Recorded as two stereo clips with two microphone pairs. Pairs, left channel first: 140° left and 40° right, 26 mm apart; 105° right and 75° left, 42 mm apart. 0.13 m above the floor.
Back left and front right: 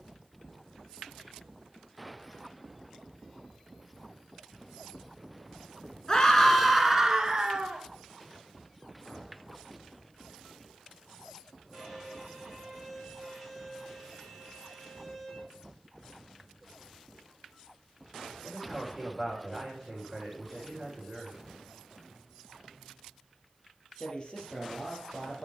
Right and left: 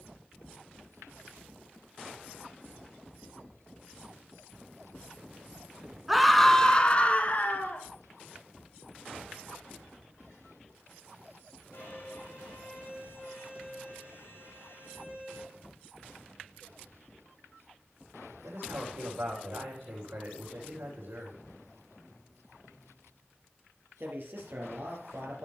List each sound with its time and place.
6.1 s a scream: 150° left, 1.5 m; by 7.8 s 85° right, 2.5 m
11.7 s a violin: 130° right, 8 m
18.4 s a man speaking: 60° left, 6 m
24.0 s a man speaking: 95° left, 3.5 m